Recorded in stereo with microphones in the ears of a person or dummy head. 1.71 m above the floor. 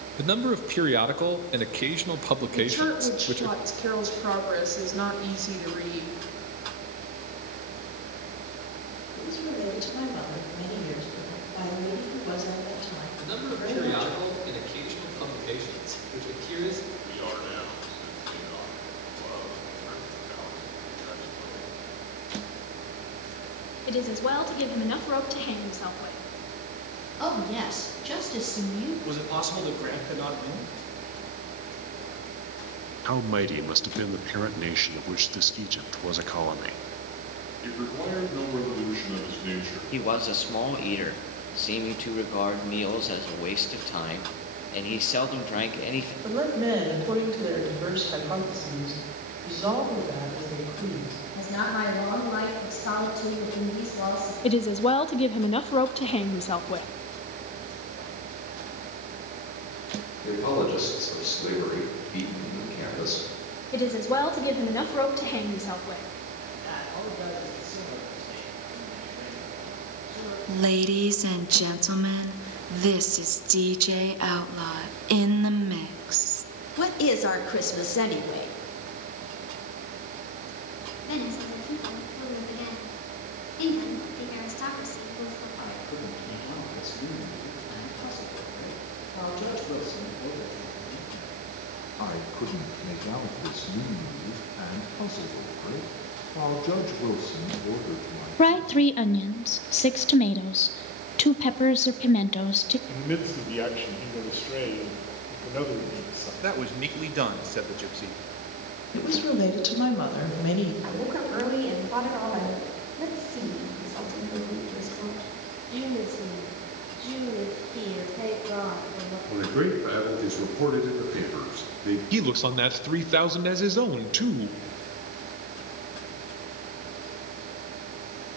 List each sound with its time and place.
0.2 s a man speaking: 45° right (ahead or behind), 0.6 m
2.5 s a woman speaking: 70° right (ahead or behind), 2.5 m
9.1 s a woman speaking: 50° left (ahead or behind), 6 m
13.2 s a man speaking: 75° right (ahead or behind), 5 m
17.0 s a man speaking: 85° right, 4.5 m
23.9 s a woman speaking: 75° left (ahead or behind), 1.5 m
27.2 s a woman speaking: centre (ahead or behind), 3 m
29.0 s a man speaking: 75° right (ahead or behind), 3 m
33.0 s a man speaking: 65° right (ahead or behind), 0.6 m
37.6 s a man speaking: 10° right (ahead or behind), 5 m
39.9 s a man speaking: 40° left (ahead or behind), 1.2 m
46.2 s a woman speaking: 25° right (ahead or behind), 4.5 m
51.4 s a woman speaking: 85° left, 2.5 m
54.4 s a woman speaking: 30° left (ahead or behind), 0.6 m
60.2 s a man speaking: 50° left (ahead or behind), 7 m
63.7 s a woman speaking: 20° left (ahead or behind), 1.8 m
66.4 s a man speaking: 70° right (ahead or behind), 2 m
70.5 s a woman speaking: 80° right, 0.5 m
76.8 s a woman speaking: 80° left, 1.2 m
81.0 s a woman speaking: 75° left (ahead or behind), 2.5 m
85.6 s a man speaking: 65° left (ahead or behind), 3 m
92.0 s a man speaking: 70° left (ahead or behind), 1.3 m
98.4 s a woman speaking: 40° left (ahead or behind), 0.5 m
102.9 s a man speaking: 10° left (ahead or behind), 1.7 m
106.4 s a man speaking: 45° right (ahead or behind), 0.8 m
108.9 s a woman speaking: 70° left (ahead or behind), 1.9 m
110.8 s a woman speaking: 30° right (ahead or behind), 4.5 m
115.7 s a woman speaking: 20° right (ahead or behind), 2.5 m
119.3 s a man speaking: 80° right, 1.6 m
122.1 s a man speaking: 50° right (ahead or behind), 0.6 m